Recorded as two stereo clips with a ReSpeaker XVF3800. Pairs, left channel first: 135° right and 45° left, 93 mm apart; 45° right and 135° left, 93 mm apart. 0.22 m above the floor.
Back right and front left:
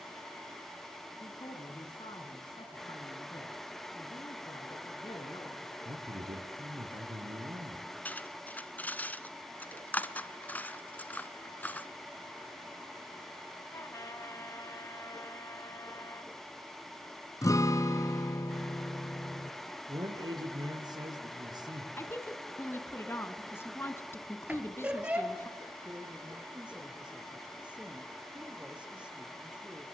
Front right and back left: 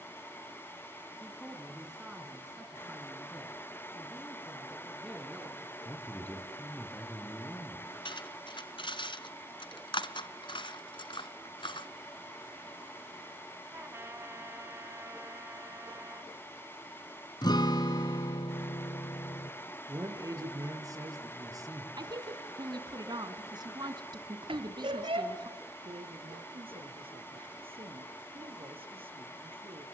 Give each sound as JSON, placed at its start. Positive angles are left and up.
{"t": 1.2, "sound": "a man speaking", "azimuth_deg": -140, "distance_m": 3.0}
{"t": 5.8, "sound": "a man speaking", "azimuth_deg": 30, "distance_m": 4.5}
{"t": 8.1, "sound": "cutlery clinking", "azimuth_deg": -65, "distance_m": 1.2}
{"t": 13.7, "sound": "a trumpet", "azimuth_deg": -175, "distance_m": 2.0}
{"t": 17.4, "sound": "a guitar", "azimuth_deg": -85, "distance_m": 1.0}
{"t": 19.9, "sound": "a man speaking", "azimuth_deg": 85, "distance_m": 5.0}
{"t": 22.0, "sound": "a woman speaking", "azimuth_deg": 165, "distance_m": 2.5}
{"t": 24.5, "sound": "a squeak", "azimuth_deg": 120, "distance_m": 2.0}
{"t": 25.8, "sound": "a woman speaking", "azimuth_deg": 125, "distance_m": 4.5}